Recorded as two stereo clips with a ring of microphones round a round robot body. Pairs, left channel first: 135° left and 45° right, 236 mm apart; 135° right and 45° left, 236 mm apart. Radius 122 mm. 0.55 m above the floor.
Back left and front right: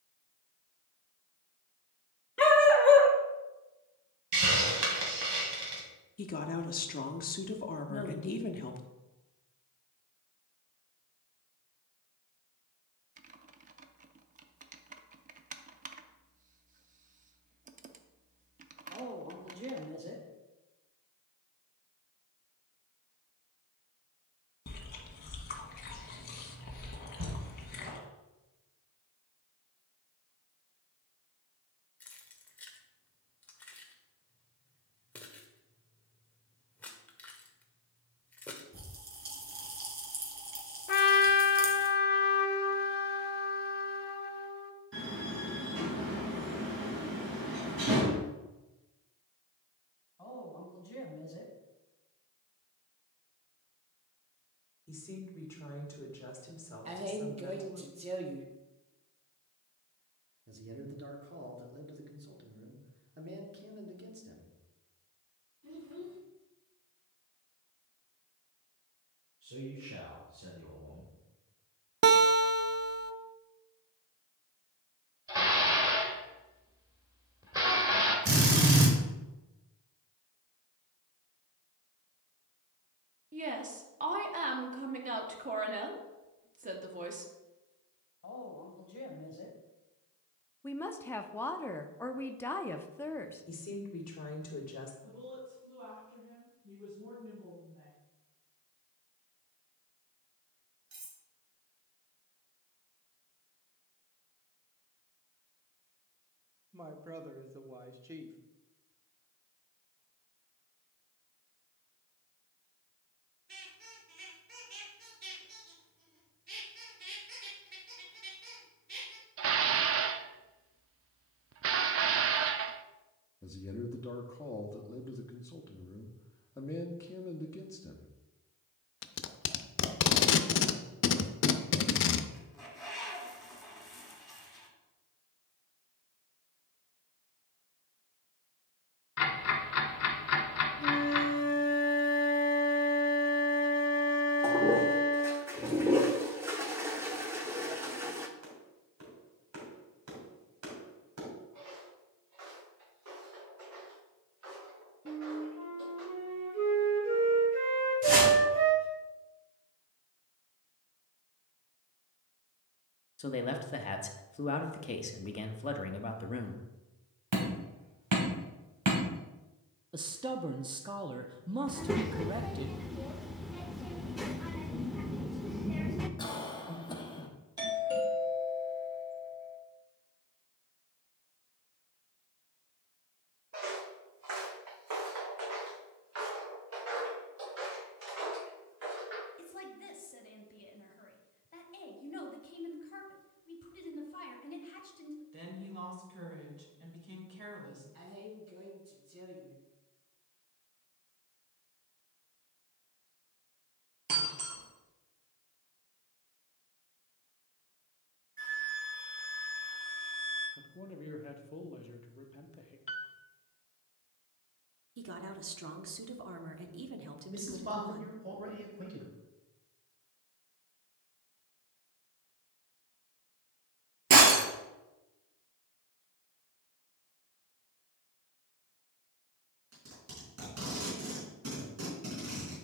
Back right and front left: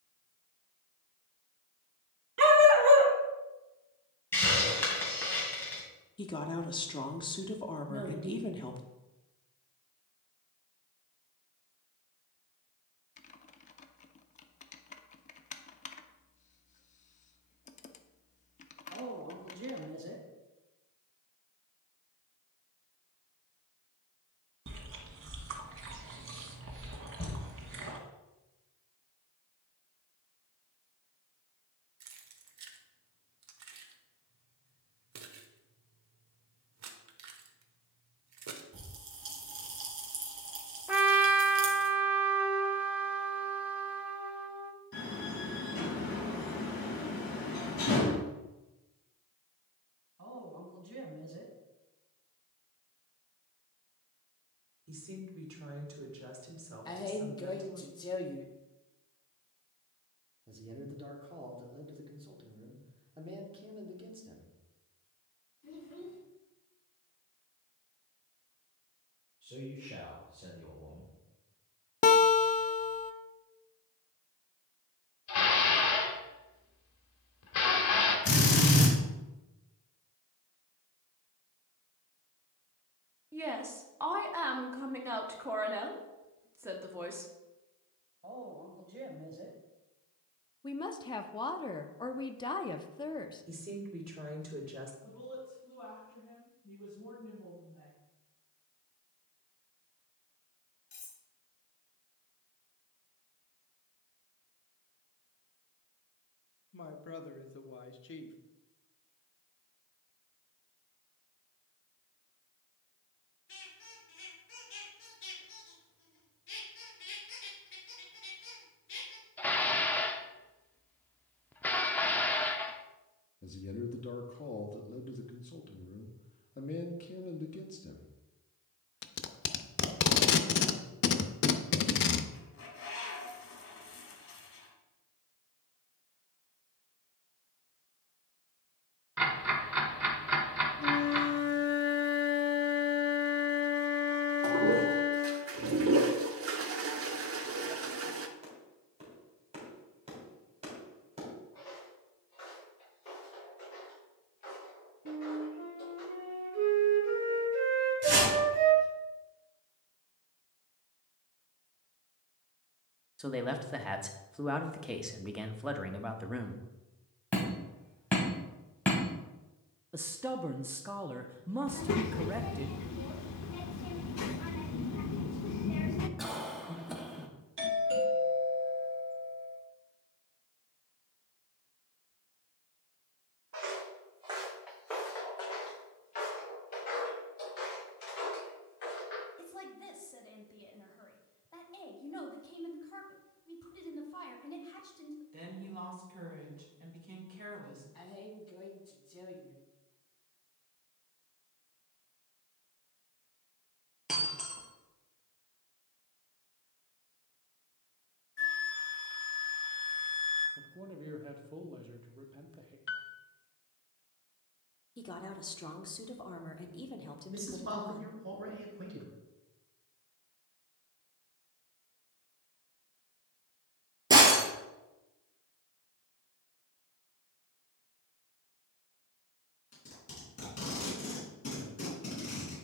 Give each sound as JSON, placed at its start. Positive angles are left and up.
{"t": 2.4, "sound": "a dog barking", "azimuth_deg": 50, "distance_m": 1.8}
{"t": 4.3, "sound": "a hiss", "azimuth_deg": -55, "distance_m": 2.0}
{"t": 6.2, "sound": "a woman speaking", "azimuth_deg": 165, "distance_m": 0.9}
{"t": 7.8, "sound": "a woman speaking", "azimuth_deg": 85, "distance_m": 1.0}
{"t": 13.2, "sound": "typing on a keyboard", "azimuth_deg": -90, "distance_m": 0.6}
{"t": 18.9, "sound": "a woman speaking", "azimuth_deg": 15, "distance_m": 1.6}
{"t": 24.7, "sound": "chewing", "azimuth_deg": 85, "distance_m": 1.4}
{"t": 27.2, "sound": "a shout", "azimuth_deg": -70, "distance_m": 2.5}
{"t": 32.0, "sound": "keys jangling", "azimuth_deg": 50, "distance_m": 1.0}
{"t": 38.7, "sound": "a pop", "azimuth_deg": 5, "distance_m": 2.5}
{"t": 40.9, "sound": "a trumpet", "azimuth_deg": 125, "distance_m": 0.9}
{"t": 44.9, "sound": "a door slam", "azimuth_deg": -85, "distance_m": 4.0}
{"t": 50.2, "sound": "a woman speaking", "azimuth_deg": 55, "distance_m": 2.5}
{"t": 54.9, "sound": "a woman speaking", "azimuth_deg": 55, "distance_m": 2.0}
{"t": 56.9, "sound": "a man speaking", "azimuth_deg": -80, "distance_m": 0.8}
{"t": 60.5, "sound": "a man speaking", "azimuth_deg": -15, "distance_m": 1.5}
{"t": 65.6, "sound": "a child speaking", "azimuth_deg": -80, "distance_m": 3.0}
{"t": 69.4, "sound": "a man speaking", "azimuth_deg": -25, "distance_m": 2.5}
{"t": 72.0, "sound": "a guitar", "azimuth_deg": -85, "distance_m": 0.5}
{"t": 75.3, "sound": "dishes clattering", "azimuth_deg": -120, "distance_m": 1.5}
{"t": 78.2, "sound": "a drill", "azimuth_deg": -90, "distance_m": 2.0}
{"t": 83.3, "sound": "a woman speaking", "azimuth_deg": -25, "distance_m": 1.1}
{"t": 88.2, "sound": "a woman speaking", "azimuth_deg": 100, "distance_m": 2.0}
{"t": 90.6, "sound": "a woman speaking", "azimuth_deg": -165, "distance_m": 0.6}
{"t": 93.5, "sound": "a woman speaking", "azimuth_deg": 90, "distance_m": 2.0}
{"t": 95.0, "sound": "a woman speaking", "azimuth_deg": -60, "distance_m": 4.0}
{"t": 100.9, "sound": "cutlery clinking", "azimuth_deg": -75, "distance_m": 2.5}
{"t": 106.7, "sound": "a woman speaking", "azimuth_deg": -120, "distance_m": 0.9}
{"t": 113.5, "sound": "a squeak", "azimuth_deg": -95, "distance_m": 3.5}
{"t": 119.4, "sound": "dishes clattering", "azimuth_deg": -55, "distance_m": 0.5}
{"t": 123.4, "sound": "a man speaking", "azimuth_deg": -160, "distance_m": 0.9}
{"t": 129.0, "sound": "tape being pulled", "azimuth_deg": 180, "distance_m": 0.5}
{"t": 132.3, "sound": "a bird", "azimuth_deg": -135, "distance_m": 2.0}
{"t": 139.2, "sound": "ticking", "azimuth_deg": 125, "distance_m": 1.7}
{"t": 140.8, "sound": "a flute", "azimuth_deg": -175, "distance_m": 0.8}
{"t": 144.4, "sound": "a toilet flushing", "azimuth_deg": 35, "distance_m": 0.8}
{"t": 148.4, "sound": "a clap", "azimuth_deg": -20, "distance_m": 3.0}
{"t": 151.5, "sound": "footsteps", "azimuth_deg": -60, "distance_m": 4.0}
{"t": 155.1, "sound": "a flute", "azimuth_deg": 20, "distance_m": 2.5}
{"t": 158.0, "sound": "a whoosh", "azimuth_deg": 5, "distance_m": 2.5}
{"t": 163.2, "sound": "a man speaking", "azimuth_deg": 130, "distance_m": 0.8}
{"t": 167.3, "sound": "hammering", "azimuth_deg": -50, "distance_m": 2.5}
{"t": 169.9, "sound": "a man speaking", "azimuth_deg": -20, "distance_m": 0.6}
{"t": 171.7, "sound": "a child speaking", "azimuth_deg": -135, "distance_m": 0.7}
{"t": 176.2, "sound": "a cough", "azimuth_deg": 130, "distance_m": 1.1}
{"t": 177.6, "sound": "a doorbell", "azimuth_deg": 25, "distance_m": 3.0}
{"t": 183.5, "sound": "footsteps", "azimuth_deg": 10, "distance_m": 1.5}
{"t": 189.4, "sound": "a woman speaking", "azimuth_deg": 160, "distance_m": 1.5}
{"t": 195.3, "sound": "a woman speaking", "azimuth_deg": -5, "distance_m": 3.0}
{"t": 197.9, "sound": "a man speaking", "azimuth_deg": -65, "distance_m": 4.0}
{"t": 204.1, "sound": "breaking glass", "azimuth_deg": -45, "distance_m": 2.0}
{"t": 208.4, "sound": "a flute", "azimuth_deg": -100, "distance_m": 4.0}
{"t": 210.6, "sound": "a man speaking", "azimuth_deg": 100, "distance_m": 0.9}
{"t": 212.9, "sound": "a piano", "azimuth_deg": -170, "distance_m": 0.7}
{"t": 215.0, "sound": "a woman speaking", "azimuth_deg": -65, "distance_m": 1.0}
{"t": 217.3, "sound": "a man speaking", "azimuth_deg": 10, "distance_m": 2.0}
{"t": 224.1, "sound": "breaking glass", "azimuth_deg": -30, "distance_m": 1.7}
{"t": 229.7, "sound": "tape being pulled", "azimuth_deg": -75, "distance_m": 3.5}